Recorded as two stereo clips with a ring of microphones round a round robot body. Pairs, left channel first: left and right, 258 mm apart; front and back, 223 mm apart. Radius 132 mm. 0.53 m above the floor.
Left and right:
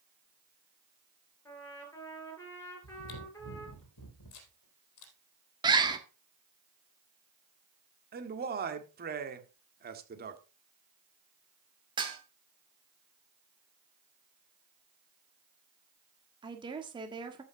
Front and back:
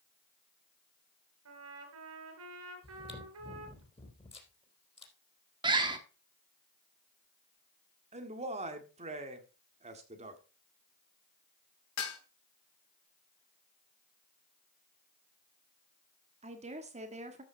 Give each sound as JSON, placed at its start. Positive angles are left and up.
{"t": 1.4, "sound": "a trumpet", "azimuth_deg": 170, "distance_m": 3.0}
{"t": 2.8, "sound": "chewing", "azimuth_deg": 65, "distance_m": 3.5}
{"t": 5.6, "sound": "a bird", "azimuth_deg": -140, "distance_m": 1.4}
{"t": 8.1, "sound": "a man speaking", "azimuth_deg": -130, "distance_m": 1.7}
{"t": 12.0, "sound": "dishes clattering", "azimuth_deg": -15, "distance_m": 2.5}
{"t": 16.4, "sound": "a woman speaking", "azimuth_deg": -150, "distance_m": 1.4}